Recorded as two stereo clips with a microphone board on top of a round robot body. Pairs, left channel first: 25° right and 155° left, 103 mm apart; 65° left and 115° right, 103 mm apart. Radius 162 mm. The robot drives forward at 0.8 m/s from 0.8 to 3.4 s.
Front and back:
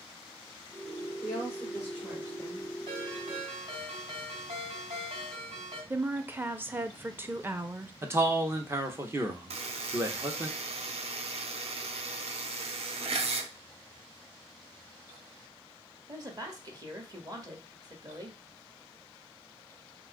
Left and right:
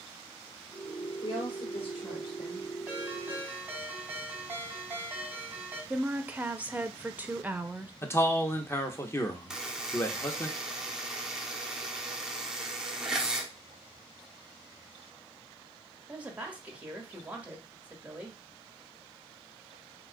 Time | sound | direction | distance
1.2 | a woman speaking | 40° left | 3 m
2.9 | a ringtone | straight behind | 3 m
5.9 | a woman speaking | 165° right | 0.7 m
8.0 | a man speaking | 115° left | 1.0 m
9.5 | a buzzer | 165° left | 0.7 m
16.1 | a woman speaking | straight behind | 1.5 m